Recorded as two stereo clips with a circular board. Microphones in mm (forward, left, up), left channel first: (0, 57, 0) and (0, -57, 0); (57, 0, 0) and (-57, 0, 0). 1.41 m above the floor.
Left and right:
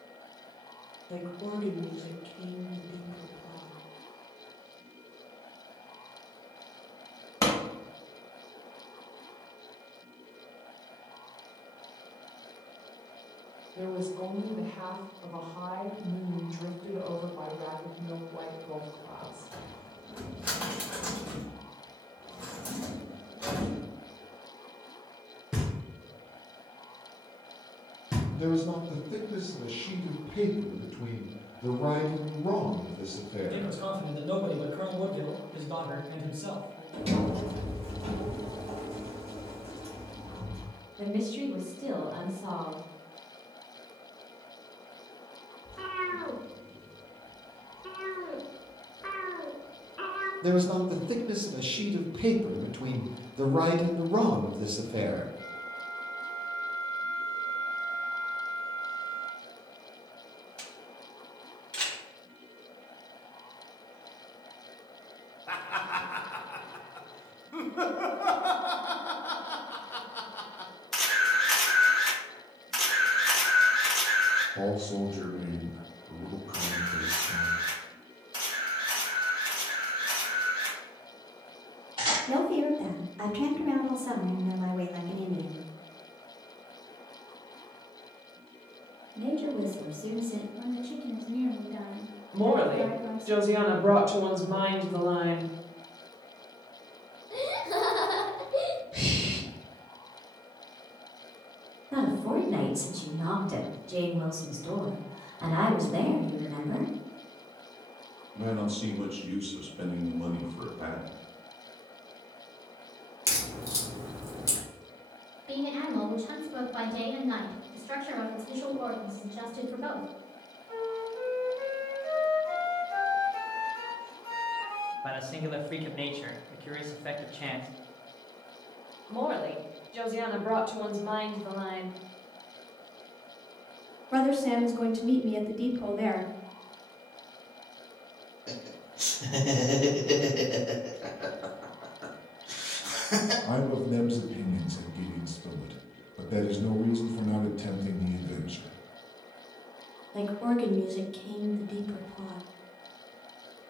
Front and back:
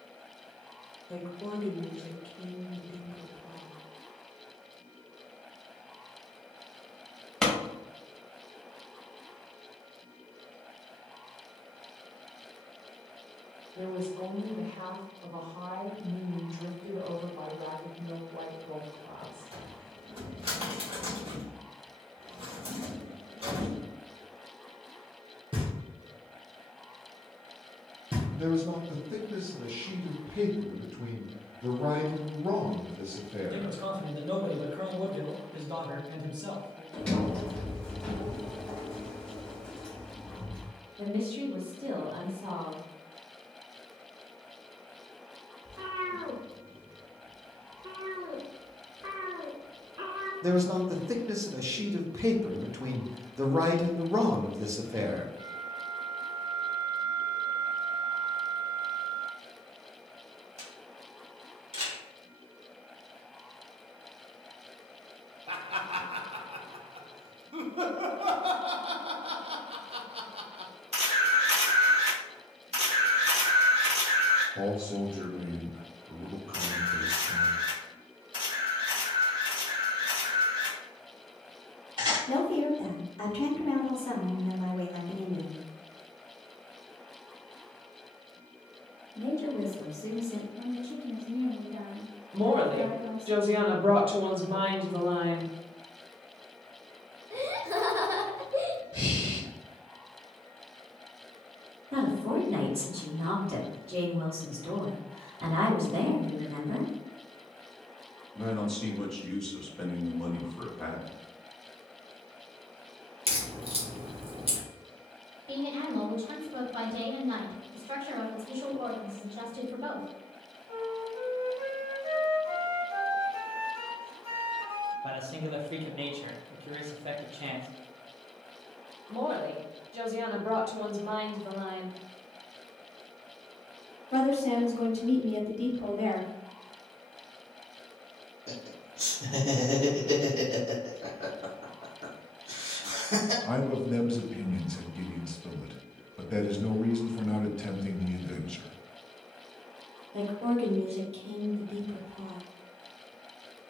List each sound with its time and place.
1.1 s a woman speaking: 75° left, 0.5 m
7.4 s a pop: 80° left, 0.8 m
13.8 s a woman speaking: 170° right, 1.6 m
19.5 s a cupboard door: 165° right, 1.7 m
25.5 s knocking: 175° right, 0.9 m
28.4 s a man speaking: 130° left, 0.6 m
33.5 s a man speaking: 130° right, 1.0 m
36.9 s a sliding door: 80° right, 0.9 m
41.0 s a woman speaking: 150° right, 1.3 m
45.6 s a cat meowing: 165° left, 0.7 m
50.4 s a man speaking: 120° right, 0.6 m
55.4 s a flute: 145° left, 0.6 m
60.6 s a camera shutter: 170° left, 1.8 m
65.5 s laughter: 160° left, 0.6 m
70.9 s a camera shutter: 175° left, 1.1 m
74.5 s a man speaking: 135° right, 1.1 m
76.5 s a camera shutter: 135° right, 1.5 m
82.3 s a woman speaking: 35° right, 0.8 m
89.2 s a woman speaking: 55° right, 0.9 m
90.6 s a woman speaking: 165° left, 1.8 m
92.3 s a woman speaking: 150° right, 1.2 m
97.3 s laughter: 125° left, 0.6 m
98.9 s breathing: 175° right, 1.9 m
101.9 s a woman speaking: 155° right, 1.5 m
108.3 s a man speaking: 85° right, 1.0 m
113.3 s a crack: 155° right, 0.9 m
115.5 s a woman speaking: 145° right, 2.0 m
120.7 s a flute: 155° right, 1.9 m
125.0 s a man speaking: 170° left, 0.6 m
129.1 s a woman speaking: 170° right, 1.2 m
134.1 s a woman speaking: straight ahead, 0.8 m
138.5 s laughter: 165° right, 1.1 m
143.4 s a man speaking: 80° left, 0.5 m
150.1 s a woman speaking: 175° left, 0.7 m